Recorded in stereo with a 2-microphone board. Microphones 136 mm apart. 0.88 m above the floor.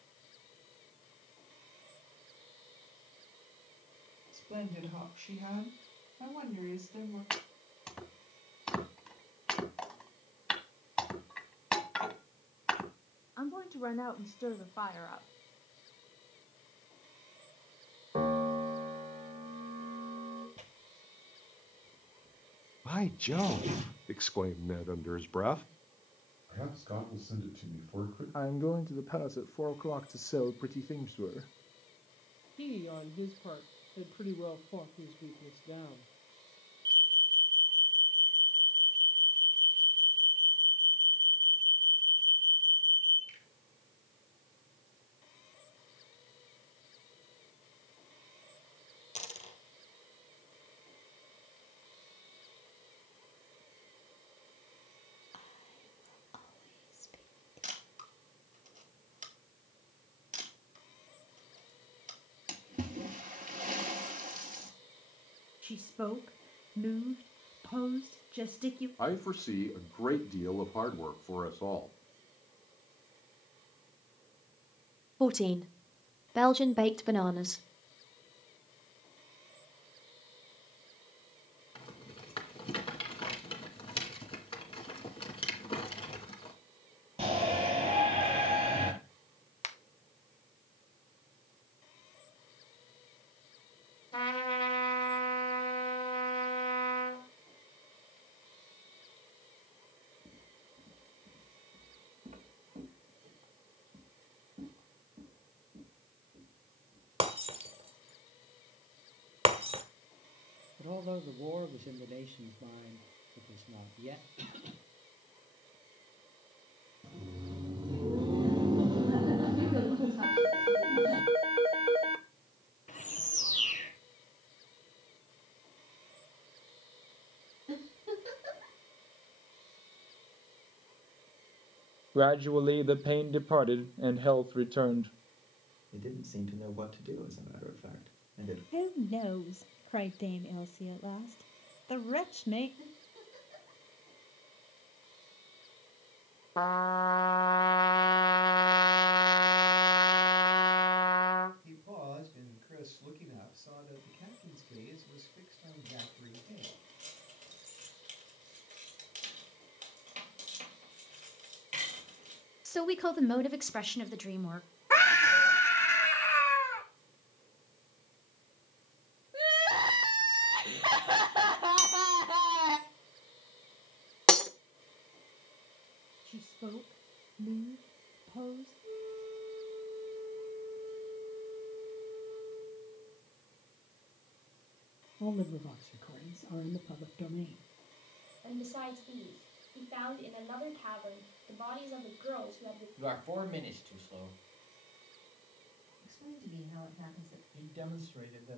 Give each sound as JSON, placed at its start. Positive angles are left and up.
{"t": 4.3, "sound": "a woman speaking", "side_deg": -70, "distance_m": 3.0}
{"t": 7.3, "sound": "chopping", "side_deg": 10, "distance_m": 2.0}
{"t": 13.4, "sound": "a woman speaking", "side_deg": 20, "distance_m": 1.4}
{"t": 18.1, "sound": "a piano", "side_deg": -55, "distance_m": 3.5}
{"t": 20.6, "sound": "tearing paper", "side_deg": -60, "distance_m": 1.9}
{"t": 22.9, "sound": "a man speaking", "side_deg": 10, "distance_m": 0.7}
{"t": 26.5, "sound": "a man speaking", "side_deg": -40, "distance_m": 4.5}
{"t": 28.3, "sound": "a man speaking", "side_deg": 20, "distance_m": 0.6}
{"t": 32.6, "sound": "a woman speaking", "side_deg": 45, "distance_m": 1.0}
{"t": 36.9, "sound": "an alarm", "side_deg": -35, "distance_m": 4.0}
{"t": 43.3, "sound": "a finger snap", "side_deg": -55, "distance_m": 7.5}
{"t": 49.1, "sound": "a dropped coin", "side_deg": 60, "distance_m": 2.0}
{"t": 55.3, "sound": "whispering", "side_deg": 50, "distance_m": 1.3}
{"t": 57.6, "sound": "a camera shutter", "side_deg": -70, "distance_m": 2.5}
{"t": 62.5, "sound": "a splash", "side_deg": -80, "distance_m": 2.0}
{"t": 65.6, "sound": "a woman speaking", "side_deg": -10, "distance_m": 1.5}
{"t": 69.0, "sound": "a man speaking", "side_deg": 25, "distance_m": 1.7}
{"t": 75.2, "sound": "a woman speaking", "side_deg": -5, "distance_m": 0.8}
{"t": 81.8, "sound": "a rattle", "side_deg": 40, "distance_m": 2.5}
{"t": 87.2, "sound": "a shout", "side_deg": -45, "distance_m": 7.5}
{"t": 89.6, "sound": "a finger snap", "side_deg": 55, "distance_m": 0.9}
{"t": 94.1, "sound": "a trumpet", "side_deg": 40, "distance_m": 3.5}
{"t": 100.2, "sound": "footsteps", "side_deg": -35, "distance_m": 1.6}
{"t": 107.2, "sound": "breaking glass", "side_deg": -50, "distance_m": 1.6}
{"t": 110.8, "sound": "a man speaking", "side_deg": -65, "distance_m": 1.6}
{"t": 114.4, "sound": "a cough", "side_deg": -65, "distance_m": 4.5}
{"t": 117.0, "sound": "laughter", "side_deg": -35, "distance_m": 1.5}
{"t": 120.2, "sound": "a phone ringing", "side_deg": -45, "distance_m": 0.8}
{"t": 122.9, "sound": "a bird", "side_deg": 65, "distance_m": 1.9}
{"t": 127.7, "sound": "a giggle", "side_deg": -50, "distance_m": 7.5}
{"t": 132.2, "sound": "a man speaking", "side_deg": -40, "distance_m": 0.6}
{"t": 135.9, "sound": "a man speaking", "side_deg": -50, "distance_m": 4.0}
{"t": 138.7, "sound": "a woman speaking", "side_deg": 50, "distance_m": 0.8}
{"t": 142.8, "sound": "a giggle", "side_deg": -60, "distance_m": 7.0}
{"t": 146.6, "sound": "a trumpet", "side_deg": 30, "distance_m": 0.6}
{"t": 151.6, "sound": "a man speaking", "side_deg": -80, "distance_m": 4.0}
{"t": 155.8, "sound": "keys jangling", "side_deg": -70, "distance_m": 3.5}
{"t": 162.7, "sound": "a woman speaking", "side_deg": 0, "distance_m": 1.2}
{"t": 164.9, "sound": "a scream", "side_deg": 20, "distance_m": 1.8}
{"t": 169.3, "sound": "crying", "side_deg": -35, "distance_m": 1.0}
{"t": 171.8, "sound": "a chime", "side_deg": -65, "distance_m": 1.7}
{"t": 174.3, "sound": "breaking glass", "side_deg": 5, "distance_m": 1.2}
{"t": 176.2, "sound": "a woman speaking", "side_deg": -40, "distance_m": 1.1}
{"t": 178.8, "sound": "a flute", "side_deg": -65, "distance_m": 6.5}
{"t": 185.2, "sound": "a man speaking", "side_deg": 50, "distance_m": 0.9}
{"t": 188.4, "sound": "a woman speaking", "side_deg": -50, "distance_m": 4.5}
{"t": 193.0, "sound": "a man speaking", "side_deg": -50, "distance_m": 3.5}
{"t": 196.0, "sound": "a woman speaking", "side_deg": -65, "distance_m": 5.5}
{"t": 197.5, "sound": "a man speaking", "side_deg": -50, "distance_m": 4.0}